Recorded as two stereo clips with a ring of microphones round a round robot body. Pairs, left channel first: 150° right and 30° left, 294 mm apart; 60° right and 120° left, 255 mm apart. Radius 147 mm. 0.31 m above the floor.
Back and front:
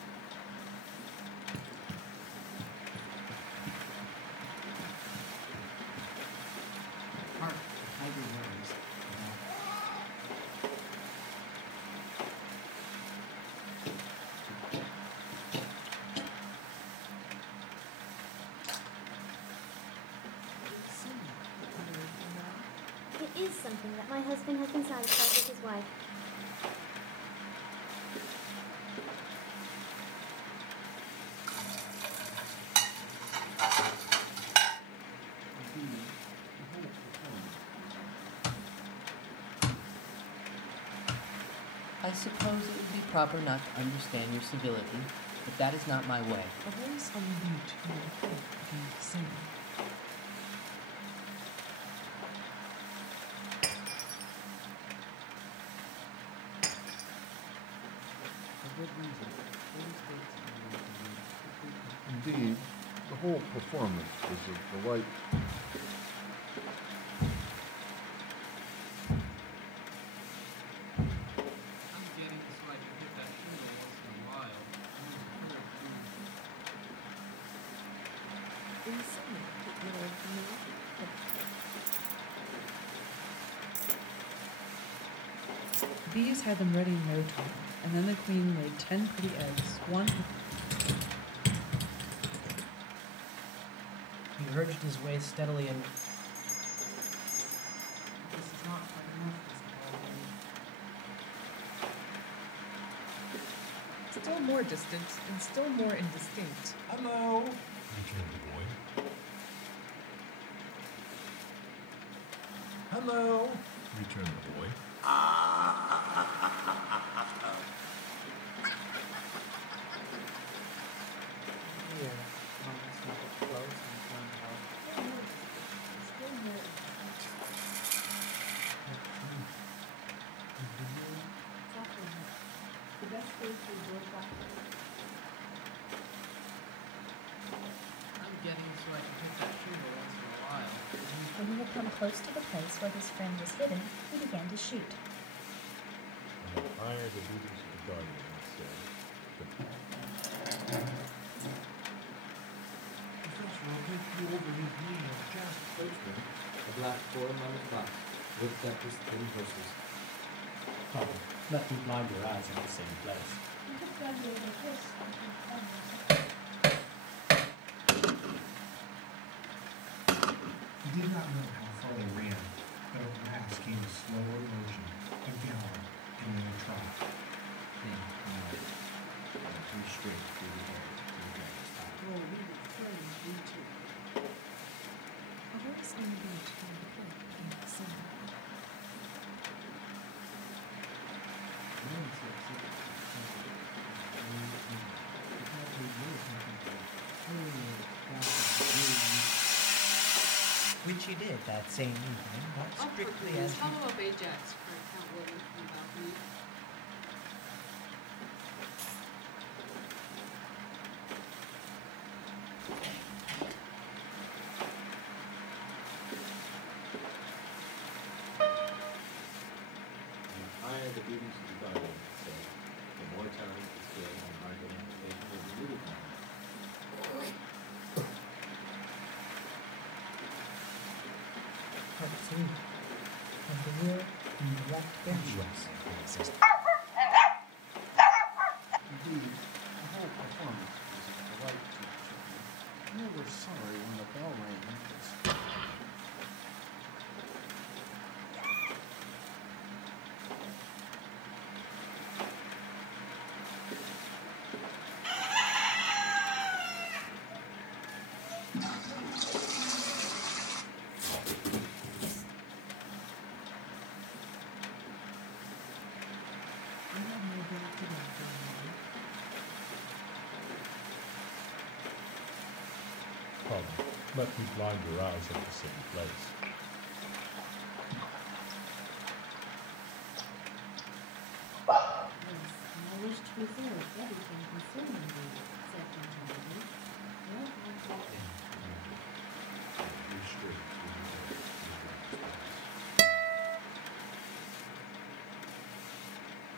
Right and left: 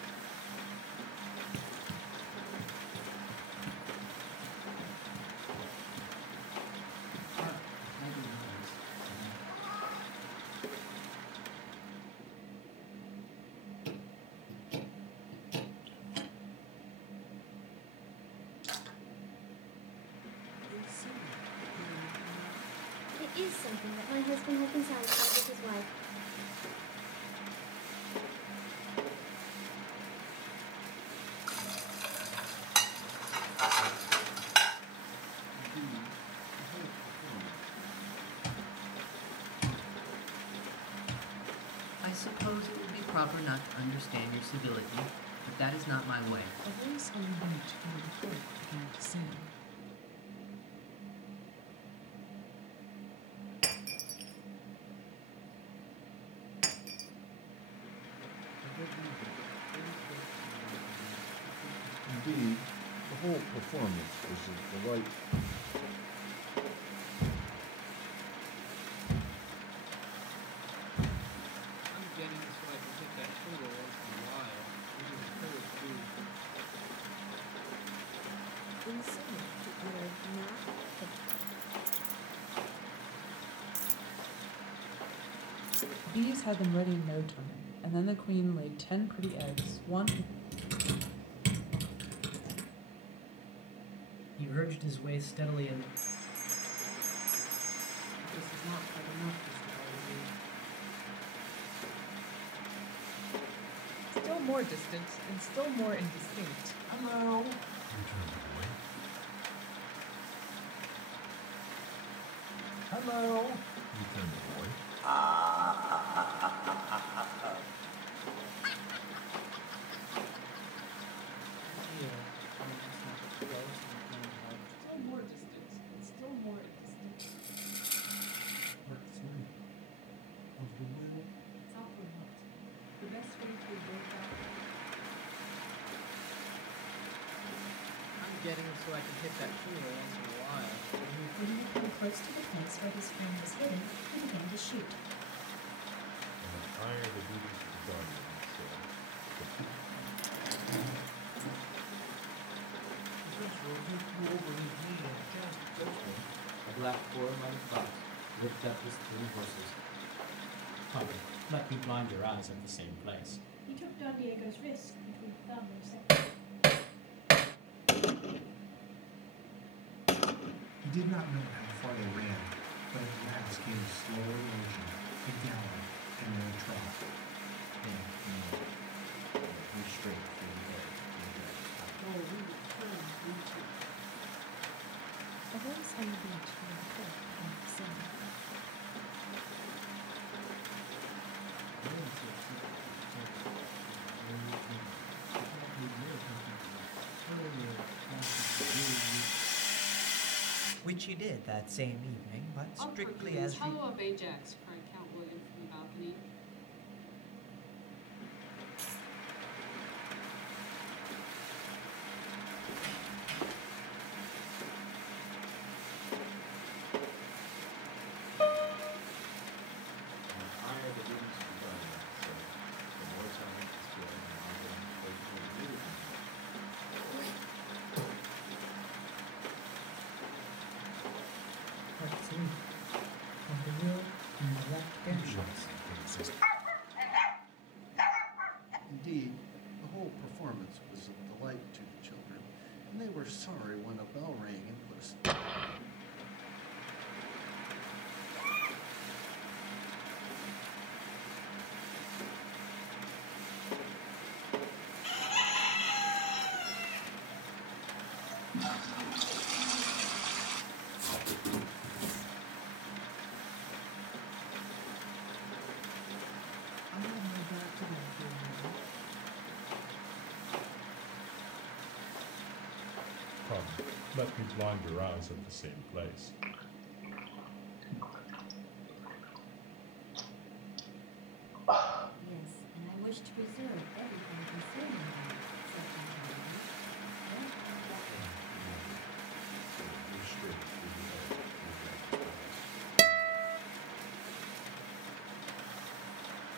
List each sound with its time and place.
1.5 s running footsteps: 90° left, 0.6 m; by 7.3 s 110° left, 5 m
7.4 s a man speaking: 120° right, 2 m
9.4 s a cat meowing: 90° right, 0.9 m
13.8 s ticking: 140° left, 6 m
18.6 s crushing: 145° left, 7 m
20.7 s a woman speaking: 135° left, 2 m
23.2 s a woman speaking: 105° left, 1.1 m
25.0 s tearing paper: straight behind, 1.1 m
31.5 s dishes clattering: 30° left, 2.0 m
35.5 s a man speaking: 135° left, 6 m
38.4 s an alarm clock: 120° right, 0.9 m
42.0 s a man speaking: 80° right, 1.3 m
46.6 s a woman speaking: 115° left, 1.6 m
53.6 s breaking glass: 95° left, 2 m
58.6 s a man speaking: 130° right, 1.3 m
62.1 s a man speaking: 75° right, 0.9 m
65.3 s a thud: 165° left, 6.5 m
71.9 s a man speaking: 70° left, 2.5 m
78.8 s a woman speaking: 5° right, 0.9 m
81.3 s keys jangling: 65° left, 1.1 m
86.1 s a woman speaking: 115° right, 1.1 m
89.2 s typing on a keyboard: 160° left, 5.5 m
94.4 s a man speaking: 60° right, 1.8 m
96.0 s a bell: 130° left, 9 m
98.2 s a woman speaking: 60° left, 3.5 m
104.1 s a woman speaking: 145° right, 1.2 m
106.9 s a man speaking: 85° right, 1.9 m
112.9 s a man speaking: 135° right, 1.2 m
115.0 s laughter: 165° right, 1.1 m
118.6 s laughter: 70° right, 1.4 m
121.6 s a man speaking: 80° right, 1.3 m
124.7 s a woman speaking: 150° left, 7 m
127.2 s frying: 10° left, 1.2 m
128.8 s a man speaking: 150° left, 9 m
131.7 s a woman speaking: 125° left, 5 m
134.3 s a thud: 115° left, 3.5 m
138.2 s a man speaking: 75° left, 3.5 m
141.4 s a woman speaking: 65° right, 1.8 m
146.4 s a man speaking: 150° left, 1.1 m
149.6 s dripping: 150° left, 7.5 m
153.2 s a man speaking: 120° left, 5 m
155.7 s a man speaking: 155° left, 7.5 m
160.9 s a man speaking: 125° left, 5.5 m
163.7 s a woman speaking: 115° left, 6 m
166.1 s hammering: 75° left, 0.6 m
167.9 s a gunshot: straight ahead, 0.8 m
170.8 s a man speaking: 90° left, 4.5 m
177.8 s a man speaking: 120° left, 5 m
182.0 s a woman speaking: 160° left, 3.5 m
185.5 s a woman speaking: 35° left, 1.3 m
191.7 s a man speaking: 130° left, 3.5 m
198.2 s hammering: 115° right, 1.7 m
200.8 s a man speaking: 155° left, 1.2 m
202.8 s a woman speaking: 90° right, 1.9 m
208.8 s a dropped coin: 80° left, 2.5 m
212.5 s footsteps: 100° left, 4 m; by 213.6 s 95° left, 3 m
218.4 s a piano: straight ahead, 1.0 m
220.3 s a man speaking: 140° left, 9.5 m
226.9 s throat clearing: 135° left, 7 m
232.0 s a man speaking: 95° right, 1.6 m
235.0 s a woman speaking: 40° right, 1.1 m
236.4 s a dog barking: 125° right, 0.5 m
238.9 s a man speaking: 105° left, 2 m
245.2 s an explosion: 35° left, 0.9 m
248.3 s a baby crying: 100° left, 3 m
255.0 s a bird: 50° right, 1.1 m
258.5 s a toilet flushing: 130° left, 3 m
260.7 s tape being pulled: 160° left, 6.5 m
266.9 s a woman speaking: 85° left, 3.5 m
273.5 s a man speaking: 155° left, 1.3 m
276.4 s a gasp: 110° left, 5.5 m
282.2 s a woman speaking: 140° left, 5.5 m
288.1 s a man speaking: 95° left, 4.5 m
293.0 s a guitar: 70° left, 1.0 m